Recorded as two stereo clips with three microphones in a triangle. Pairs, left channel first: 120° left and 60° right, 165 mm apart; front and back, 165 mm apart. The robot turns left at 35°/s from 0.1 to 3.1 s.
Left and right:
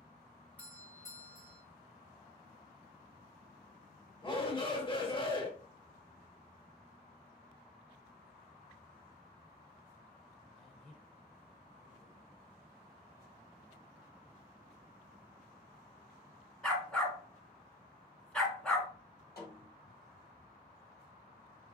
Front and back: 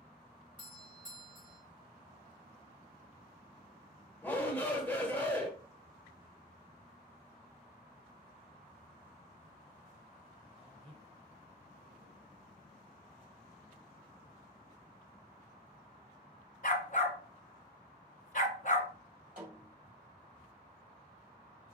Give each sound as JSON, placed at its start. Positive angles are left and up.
{"t": 0.6, "sound": "a doorbell", "azimuth_deg": -165, "distance_m": 1.7}
{"t": 4.2, "sound": "a shout", "azimuth_deg": 75, "distance_m": 1.3}
{"t": 10.6, "sound": "a man speaking", "azimuth_deg": -155, "distance_m": 1.4}
{"t": 16.6, "sound": "a dog barking", "azimuth_deg": 35, "distance_m": 1.2}
{"t": 19.4, "sound": "a snare drum", "azimuth_deg": 140, "distance_m": 3.0}